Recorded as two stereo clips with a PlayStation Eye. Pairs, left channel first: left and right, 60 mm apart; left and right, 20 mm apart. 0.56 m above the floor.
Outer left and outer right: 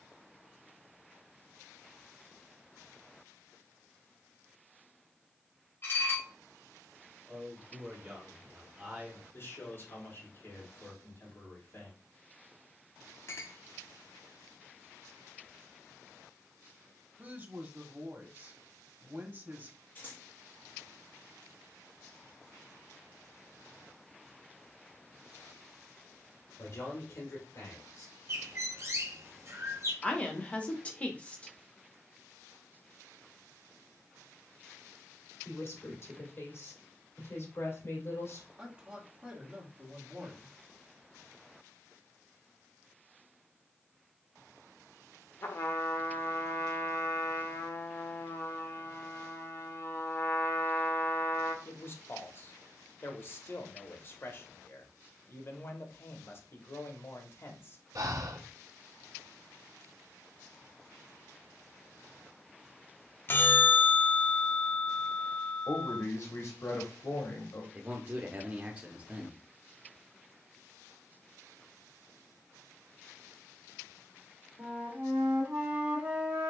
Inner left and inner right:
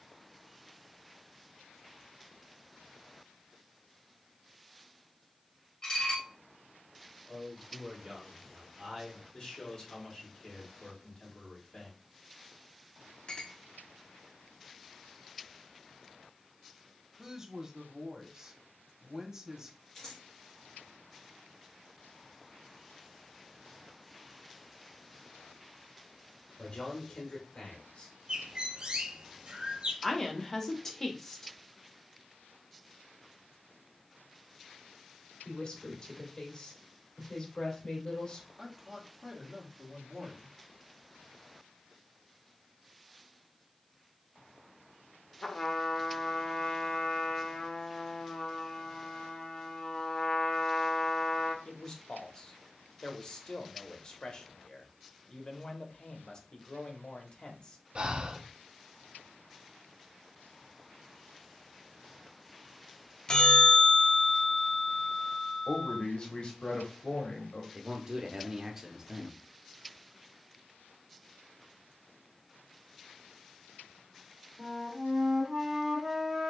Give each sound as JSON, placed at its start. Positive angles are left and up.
{"t": 5.8, "sound": "dishes clattering", "side_deg": 40, "distance_m": 1.8}
{"t": 7.3, "sound": "a man speaking", "side_deg": -20, "distance_m": 1.9}
{"t": 9.3, "sound": "a man speaking", "side_deg": 45, "distance_m": 3.0}
{"t": 13.3, "sound": "a clink", "side_deg": 50, "distance_m": 0.6}
{"t": 17.2, "sound": "a woman speaking", "side_deg": -30, "distance_m": 0.9}
{"t": 19.9, "sound": "scissors", "side_deg": 30, "distance_m": 3.0}
{"t": 26.6, "sound": "a man speaking", "side_deg": 60, "distance_m": 1.2}
{"t": 28.3, "sound": "a bird", "side_deg": -50, "distance_m": 0.8}
{"t": 30.0, "sound": "a woman speaking", "side_deg": 25, "distance_m": 0.9}
{"t": 35.5, "sound": "a woman speaking", "side_deg": 50, "distance_m": 2.0}
{"t": 38.6, "sound": "a man speaking", "side_deg": -20, "distance_m": 1.4}
{"t": 45.4, "sound": "a trumpet", "side_deg": 50, "distance_m": 0.7}
{"t": 51.6, "sound": "a man speaking", "side_deg": 40, "distance_m": 0.9}
{"t": 58.0, "sound": "breathing", "side_deg": -70, "distance_m": 0.6}
{"t": 63.3, "sound": "a bell", "side_deg": 40, "distance_m": 0.5}
{"t": 65.7, "sound": "a man speaking", "side_deg": 55, "distance_m": 1.0}
{"t": 67.7, "sound": "a man speaking", "side_deg": -25, "distance_m": 0.6}
{"t": 74.6, "sound": "a flute", "side_deg": -30, "distance_m": 1.3}